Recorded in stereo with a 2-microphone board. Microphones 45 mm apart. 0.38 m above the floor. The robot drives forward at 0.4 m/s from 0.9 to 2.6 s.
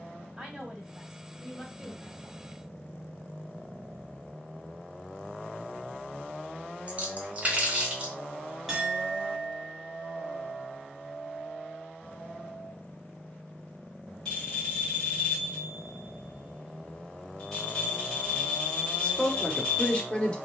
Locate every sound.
0.4 s a woman speaking: 5° right (ahead or behind), 1.7 m
6.9 s a splash: 30° right (ahead or behind), 1.4 m
8.7 s a clink: centre (ahead or behind), 1.4 m
14.2 s a bell: 15° left (ahead or behind), 1.5 m
19.0 s a man speaking: 25° left (ahead or behind), 0.9 m